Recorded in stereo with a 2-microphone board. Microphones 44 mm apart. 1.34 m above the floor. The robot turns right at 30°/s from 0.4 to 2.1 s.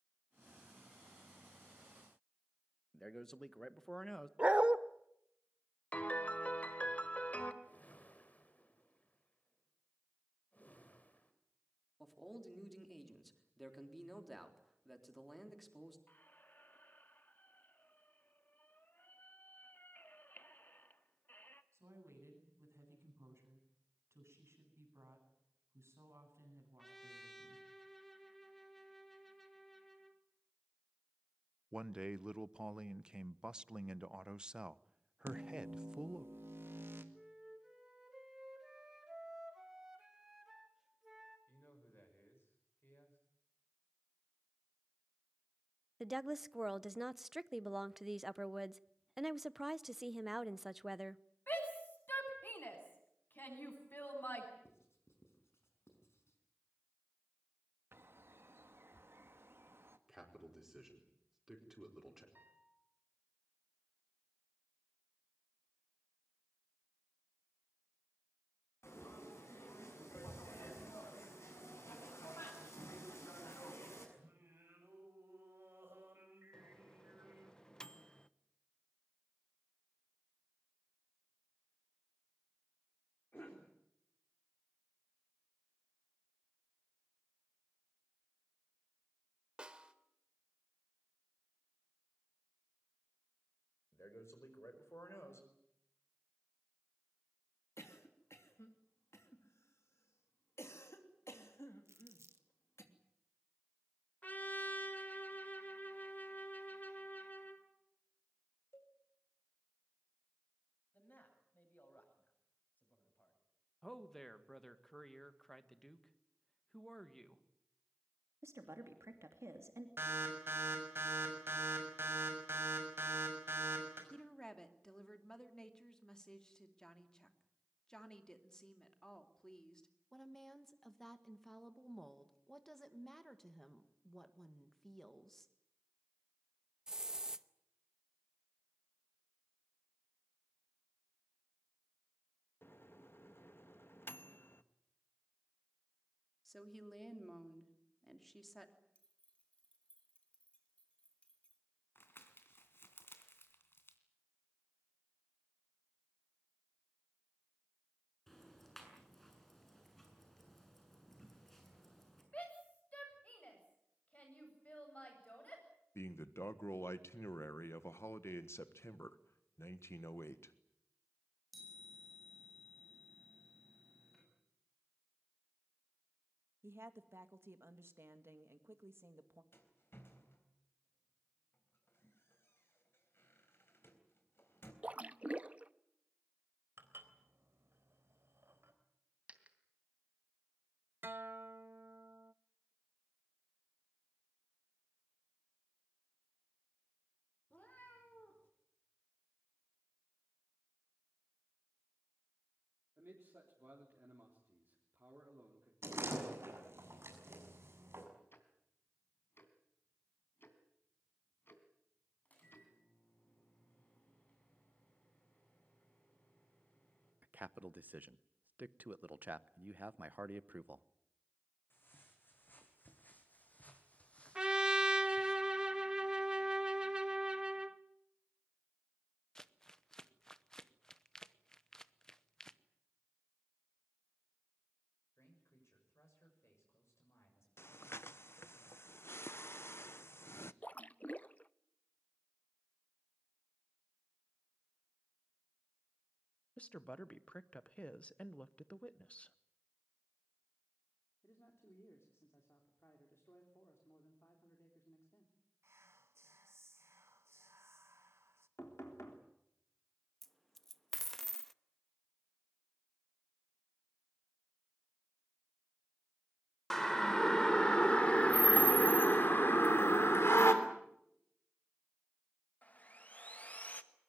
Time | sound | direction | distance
2.9 | a man speaking | 10° left (ahead or behind) | 1.0 m
4.4 | a dog barking | 25° right (ahead or behind) | 1.1 m
5.9 | a piano | 35° left (ahead or behind) | 1.6 m
7.6 | a whoosh | 35° left (ahead or behind) | 3 m
12.0 | a man speaking | centre (ahead or behind) | 4 m
16.1 | a squeak | 45° left (ahead or behind) | 1.3 m
21.7 | a woman speaking | 85° right | 10 m
26.8 | a trumpet | 5° left (ahead or behind) | 2 m
31.7 | a man speaking | 20° right (ahead or behind) | 0.6 m
35.3 | a microwave | 55° right (ahead or behind) | 2.0 m
37.1 | a flute | 10° right (ahead or behind) | 4.5 m
41.5 | a man speaking | 55° left (ahead or behind) | 7 m
46.0 | a woman speaking | 5° right (ahead or behind) | 0.7 m
51.5 | a shout | 50° left (ahead or behind) | 8.5 m
54.6 | writing | 70° left (ahead or behind) | 5 m
57.9 | a bird | 60° right (ahead or behind) | 1.5 m
60.1 | a man speaking | 10° right (ahead or behind) | 4.5 m
62.4 | a piano | 50° right (ahead or behind) | 3 m
68.8 | frying | 85° left | 7 m
74.2 | singing | 55° right (ahead or behind) | 7 m
76.5 | a microwave | 15° left (ahead or behind) | 1.0 m
83.3 | a cough | 50° left (ahead or behind) | 3.5 m
89.6 | a snare drum | 20° right (ahead or behind) | 1.7 m
93.9 | a man speaking | 90° left | 5 m
97.8 | a cough | 85° left | 3 m
101.8 | crumpling | 85° right | 1.7 m
104.2 | a trumpet | 40° left (ahead or behind) | 2.5 m
108.7 | a cowbell | 70° left (ahead or behind) | 5 m
110.9 | a man speaking | 45° left (ahead or behind) | 7.5 m
113.8 | a man speaking | 10° left (ahead or behind) | 1.8 m
118.4 | a woman speaking | 85° right | 2.5 m
120.0 | an alarm | 60° right (ahead or behind) | 6.5 m
124.1 | a woman speaking | 15° left (ahead or behind) | 2.5 m
130.1 | a woman speaking | 5° left (ahead or behind) | 1.7 m
136.9 | a hiss | 15° right (ahead or behind) | 0.8 m
142.6 | a microwave | 55° left (ahead or behind) | 1.0 m
146.4 | a woman speaking | 5° left (ahead or behind) | 3 m
148.9 | keys jangling | 25° left (ahead or behind) | 3 m
151.9 | crumpling | 55° left (ahead or behind) | 2.5 m
158.3 | ticking | 10° left (ahead or behind) | 7 m
162.3 | a shout | 30° left (ahead or behind) | 9 m
165.9 | a man speaking | 75° left (ahead or behind) | 1.5 m
171.5 | a chime | centre (ahead or behind) | 9.5 m
176.6 | a woman speaking | 65° right (ahead or behind) | 2 m
179.5 | a rattle | 60° left (ahead or behind) | 3.5 m
184.8 | a splash | 30° right (ahead or behind) | 0.7 m
186.8 | dishes clattering | 65° right (ahead or behind) | 3.5 m
189.3 | a dropped coin | 30° right (ahead or behind) | 2.5 m
191.0 | a guitar | 55° right (ahead or behind) | 0.5 m
197.5 | a cat meowing | 35° left (ahead or behind) | 6.5 m
203.0 | a man speaking | 60° right (ahead or behind) | 4 m
205.8 | a door slam | 70° right (ahead or behind) | 6.5 m
208.3 | ticking | 50° left (ahead or behind) | 2.5 m
212.2 | a microwave | 35° left (ahead or behind) | 8.5 m
217.2 | a man speaking | 40° right (ahead or behind) | 0.8 m
221.7 | footsteps | 50° left (ahead or behind) | 4 m
224.3 | a trumpet | 20° right (ahead or behind) | 1.2 m
229.3 | crumpling | 15° left (ahead or behind) | 0.8 m
235.2 | a man speaking | 85° left | 7 m
237.6 | breathing | 65° left (ahead or behind) | 0.7 m
240.6 | a splash | 35° left (ahead or behind) | 0.5 m
246.6 | a woman speaking | 30° left (ahead or behind) | 1.0 m
251.2 | a man speaking | 70° left (ahead or behind) | 3 m
255.6 | whispering | 75° right (ahead or behind) | 1.8 m
258.6 | knocking | 80° left | 3.5 m
260.2 | a dropped coin | 5° left (ahead or behind) | 0.7 m
266.7 | a siren | 10° left (ahead or behind) | 4 m
272.6 | sawing | 35° left (ahead or behind) | 1.4 m